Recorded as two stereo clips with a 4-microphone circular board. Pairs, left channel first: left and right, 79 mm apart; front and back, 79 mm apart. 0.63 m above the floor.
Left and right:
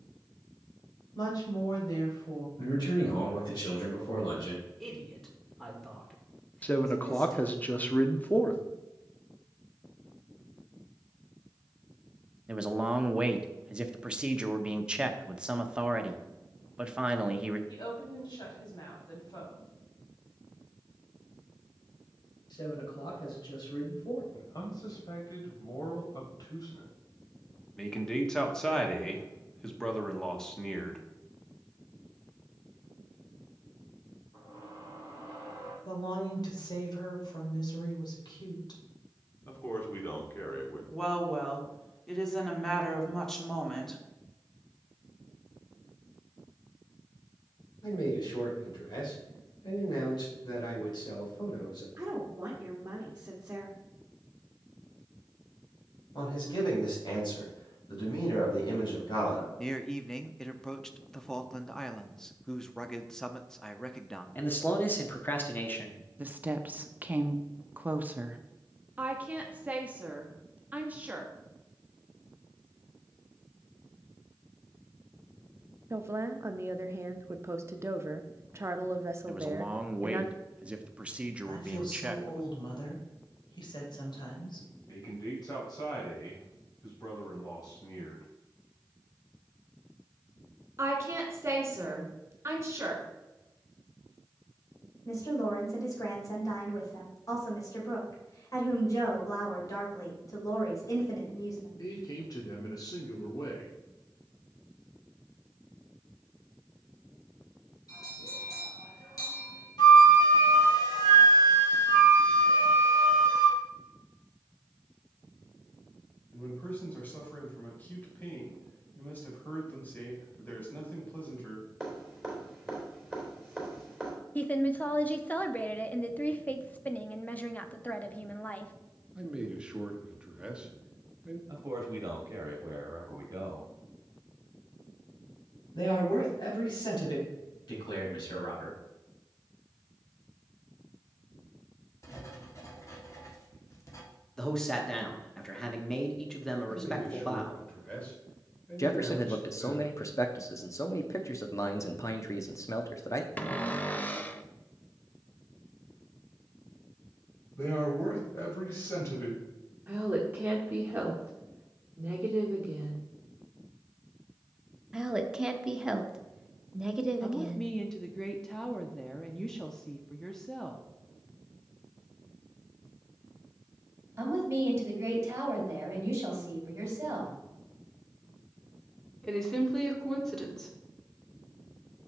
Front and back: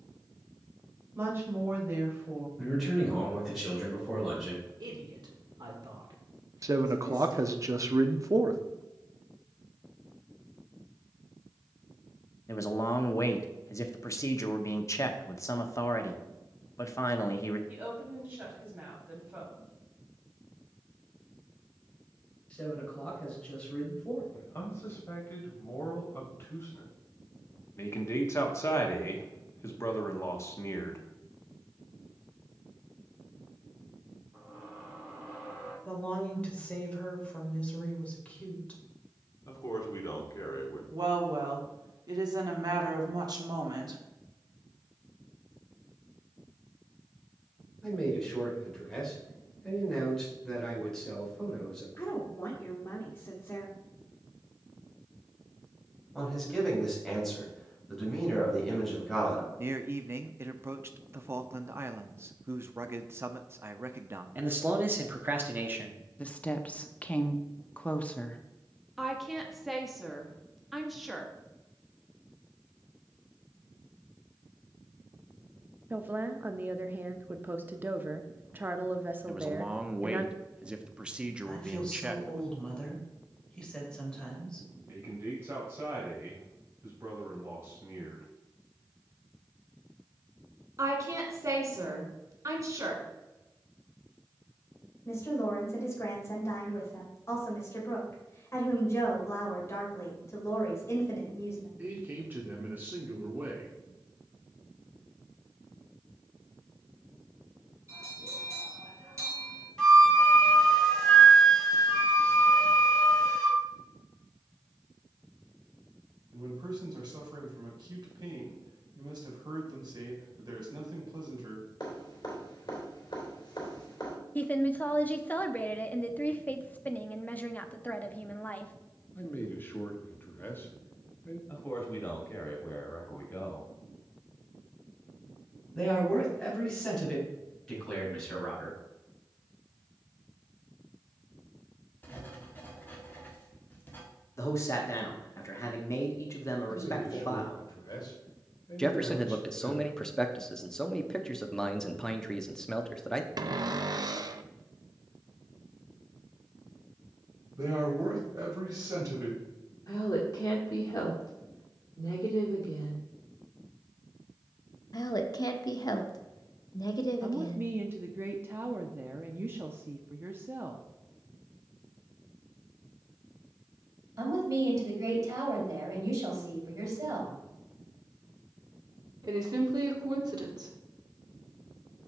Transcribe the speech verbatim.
And returning home with the children before luncheon. Seven o'clock has just ridden forth. There was a long wait, as if the procedure were being checked with some authority. But finally he re- He opened and shut his mouth and foamed. Seven o'clock has just ridden forth. An unsuspected moral obtusener. Making dates outside, eh? His brother-in-law sneered. Of course we don't carry it with. Well, well, it isn't a matter of much moment. I made a short address and announced that I would sell photos of. I don't want your money, Sitzer. On his giving this answer, the demeanor of the image of God. Near evening, it approached the Falkland Islands, whose rugged summits I recognized. And the slowness and procrastination. The steps came closer. I can't say, sir. I'm sure. Chauvelin, on the other hand, would post to Dover, charter a vessel there. There was a long wait, un- as if the procedure were being checked. I feel so old, Mother, he said sometimes. Making dates outside, eh? His brother-in-law sneered. I can't say, sir. I'm sure. Mister Lawrence and his grandson dined with them, also Mister Brooke, at whom Joe glowered darkly, to Laurie's infinite amusement. Aid came to them in a singular way. When persons are suffering from acute pain, you must have heard them say that there is nothing pleasanter. Heathen mythology celebrated it in the three fates spinning and measuring out the thread of human life. I made a short address. And of course we don't carry it wherever we go. They are worth every cent of it, declared Mister Robert. The host sat down, after having made each of them a respectful bow. Jefferson had looked at so many prospectuses and so many pictures of mines and pine trees and smelters that I... They are worth every cent of it. Well, it can't be helped. Negative again. Well, it can't be helped. Negative Come again. Come with me into the great tower there, and you shall see for yourself. Come with me into the great tower there, and you shall see for yourself. It is simply a coincidence.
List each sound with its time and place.
1.1 s a woman speaking: 120° left, 2.5 m
2.6 s a man speaking: 95° left, 2.5 m
4.8 s a man speaking: 175° left, 2 m
6.6 s a man speaking: 150° left, 0.8 m
12.5 s a man speaking: 15° right, 0.8 m
17.7 s a woman speaking: 110° left, 3.5 m
22.5 s a man speaking: 75° left, 3.5 m
24.3 s a man speaking: 55° left, 3 m
27.8 s a man speaking: 15° left, 1.2 m
34.3 s a squeak: 105° left, 3.5 m
35.9 s a woman speaking: 75° left, 2.5 m
39.5 s a man speaking: 35° left, 1.7 m
40.9 s a woman speaking: 175° left, 1.5 m
47.8 s a man speaking: 85° left, 3 m
52.0 s a woman speaking: 30° right, 1.5 m
56.1 s a man speaking: 85° left, 3.5 m
59.6 s a man speaking: 170° left, 0.6 m
64.3 s a man speaking: 135° left, 1.0 m
66.2 s a woman speaking: 50° right, 0.7 m
69.0 s a woman speaking: 95° right, 1.1 m
75.9 s a woman speaking: 125° right, 0.7 m
79.3 s a man speaking: 130° right, 0.6 m
81.5 s a woman speaking: 80° left, 2.5 m
84.9 s a man speaking: 120° left, 2.5 m
90.8 s a woman speaking: 140° right, 2.5 m
95.0 s a woman speaking: 50° left, 3 m
101.8 s a man speaking: 115° left, 1.3 m
107.9 s a bell: 130° left, 3.5 m
109.8 s a flute: 80° left, 3.5 m
116.3 s a man speaking: 155° left, 3 m
121.8 s dripping: 5° left, 3 m
124.3 s a woman speaking: 45° left, 0.7 m
129.2 s a man speaking: 25° right, 1.0 m
131.5 s a man speaking: 50° right, 1.3 m
135.7 s a man speaking: 80° left, 4 m
142.0 s writing: 55° left, 1.6 m
144.4 s a man speaking: 10° left, 1.1 m
146.7 s a man speaking: 20° left, 2.5 m
148.8 s a man speaking: 80° left, 0.7 m
153.4 s a cupboard door: 155° left, 0.5 m
157.6 s a man speaking: 135° left, 3 m
159.9 s a woman speaking: 25° right, 1.4 m
164.9 s a woman speaking: 10° right, 0.9 m
167.2 s a woman speaking: 170° left, 0.6 m
174.2 s a woman speaking: 145° right, 2.5 m
179.2 s a woman speaking: 175° left, 1.7 m